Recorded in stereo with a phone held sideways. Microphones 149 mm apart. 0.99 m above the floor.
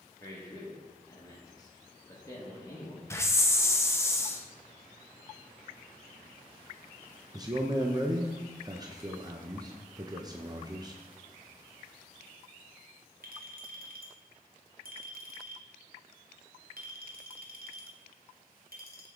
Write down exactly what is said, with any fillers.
Very good. But then anyway. Is your man ready? Asked Phil Adams, addressing Rogers.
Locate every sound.
0.2 s a man speaking: 20° left (ahead or behind), 1.3 m
3.1 s a hiss: 15° left (ahead or behind), 0.5 m
7.3 s a man speaking: 25° right (ahead or behind), 0.5 m
13.2 s a clink: 70° right (ahead or behind), 0.9 m